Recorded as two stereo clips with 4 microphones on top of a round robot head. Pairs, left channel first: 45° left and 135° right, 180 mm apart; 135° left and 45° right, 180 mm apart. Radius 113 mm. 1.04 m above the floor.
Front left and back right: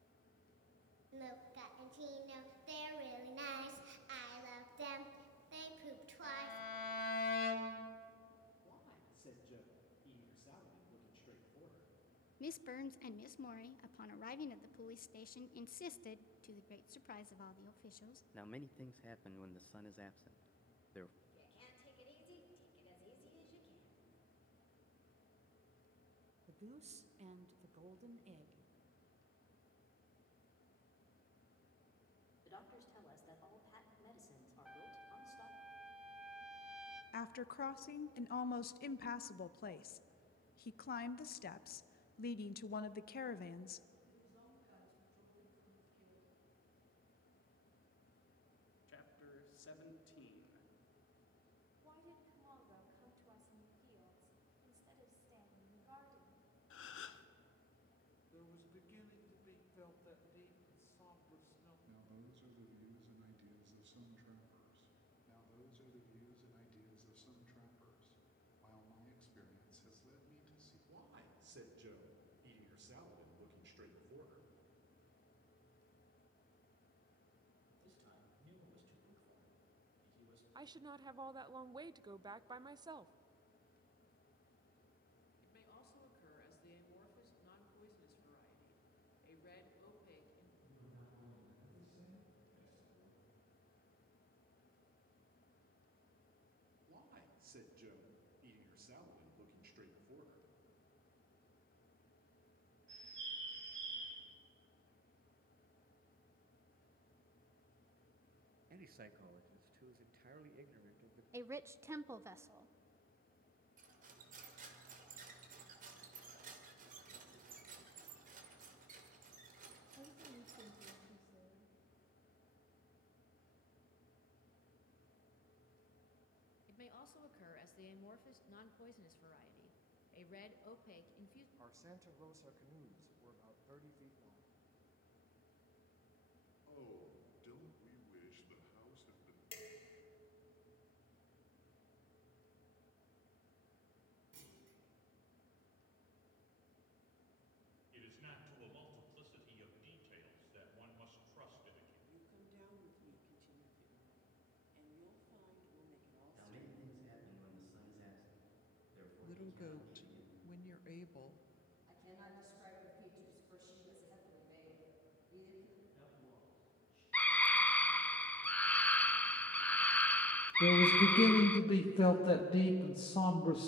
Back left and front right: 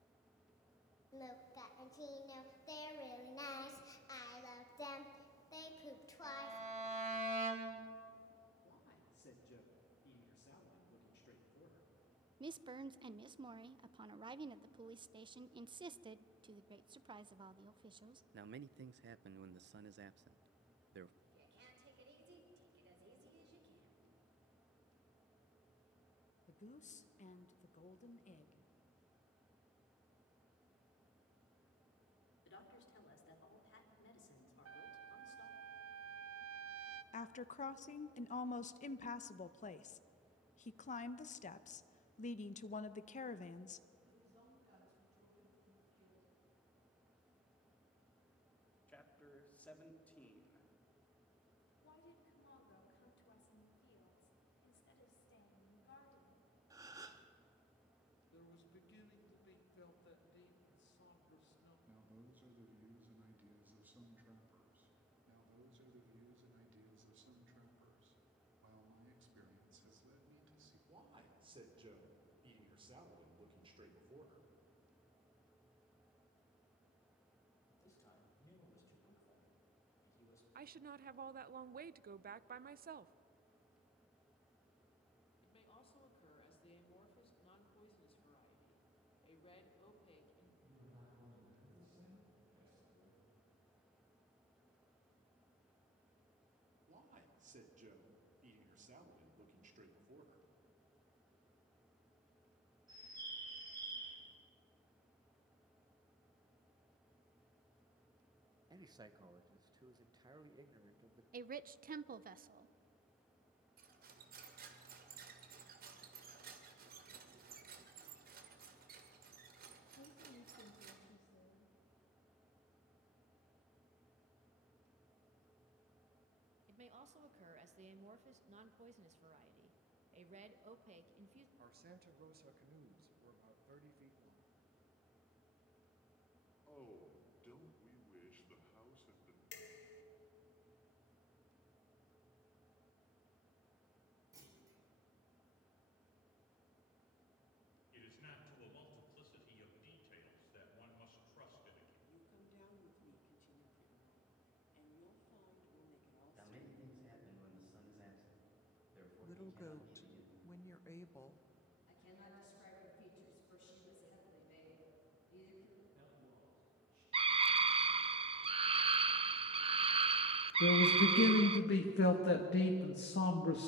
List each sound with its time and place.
1.1 s singing: 155° right, 1.6 m
6.2 s a violin: 5° left, 3.5 m
8.6 s a man speaking: 110° left, 2.5 m
12.4 s a woman speaking: 15° left, 0.7 m
18.3 s a man speaking: 35° right, 0.5 m
21.2 s a woman speaking: 15° right, 4.5 m
26.5 s a woman speaking: 175° left, 1.2 m
32.5 s a woman speaking: 120° left, 3.5 m
34.6 s a trumpet: 50° right, 0.8 m
37.1 s a woman speaking: 85° left, 0.6 m
44.0 s a woman speaking: 100° right, 7 m
48.9 s a man speaking: 50° left, 1.9 m
51.8 s a woman speaking: 155° left, 4 m
56.7 s a gasp: 25° left, 0.8 m
58.3 s a man speaking: 120° left, 3 m
61.9 s a man speaking: 125° right, 2 m
65.3 s a man speaking: 40° right, 3 m
70.9 s a man speaking: 110° right, 3 m
77.7 s a man speaking: 150° right, 5 m
80.5 s a woman speaking: 70° right, 0.6 m
85.4 s a woman speaking: 75° left, 2.5 m
90.6 s a man speaking: 105° right, 8.5 m
96.9 s a man speaking: 95° right, 2.5 m
102.9 s a bird: 115° right, 7.5 m
108.7 s a man speaking: 110° right, 1.2 m
111.3 s a woman speaking: 60° right, 0.7 m
113.8 s cutlery clinking: 85° right, 2.0 m
120.0 s a woman speaking: 150° left, 2 m
126.7 s a woman speaking: 5° left, 1.3 m
131.6 s a man speaking: 65° right, 1.2 m
136.7 s a man speaking: 50° left, 2.5 m
139.5 s dishes clattering: 105° left, 2.0 m
144.3 s a clunk: 120° right, 3 m
147.9 s a man speaking: 175° left, 4.5 m
152.1 s a woman speaking: straight behind, 2.5 m
156.3 s a man speaking: 130° right, 6.5 m
159.2 s a woman speaking: 65° left, 1.1 m
161.9 s a woman speaking: 160° left, 9.5 m
165.8 s a man speaking: 45° right, 9.5 m
167.1 s a scream: 30° right, 0.8 m
170.6 s a man speaking: 110° left, 1.3 m